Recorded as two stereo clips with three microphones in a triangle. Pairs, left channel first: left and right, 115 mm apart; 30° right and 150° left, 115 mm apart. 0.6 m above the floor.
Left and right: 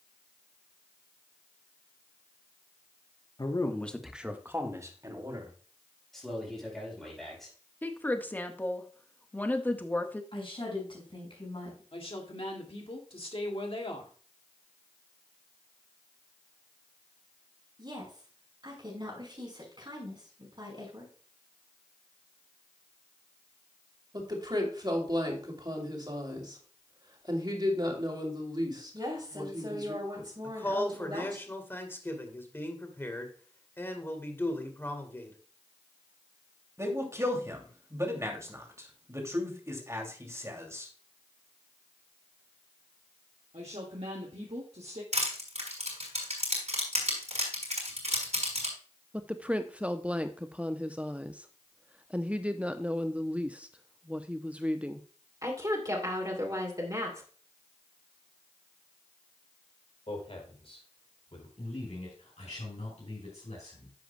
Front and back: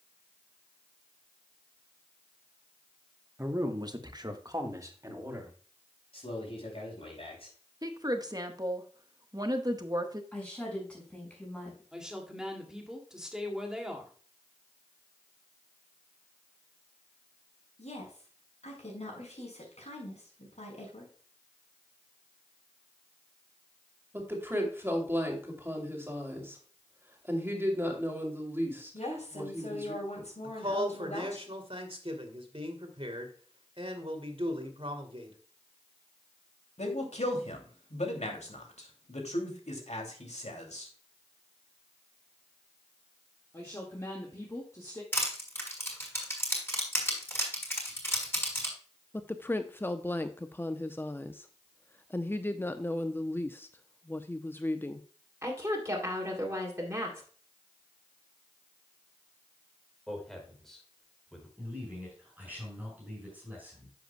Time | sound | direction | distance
3.4 | a man speaking | 95° left | 0.9 m
6.1 | a man speaking | straight ahead | 4.5 m
7.8 | a woman speaking | 150° left | 1.0 m
10.3 | a woman speaking | 45° left | 6.5 m
11.9 | a woman speaking | 65° left | 1.8 m
17.8 | a woman speaking | 40° right | 6 m
24.1 | a woman speaking | 140° right | 2.5 m
28.9 | a woman speaking | 40° right | 6 m
30.4 | a man speaking | 155° left | 1.9 m
36.8 | a man speaking | 25° right | 2.5 m
43.5 | a woman speaking | 90° right | 1.5 m
45.1 | crushing | 100° right | 5 m
49.1 | a woman speaking | 35° right | 0.5 m
55.4 | a woman speaking | 145° right | 2 m
60.1 | a man speaking | 55° left | 3.5 m
61.6 | a man speaking | 70° left | 5.5 m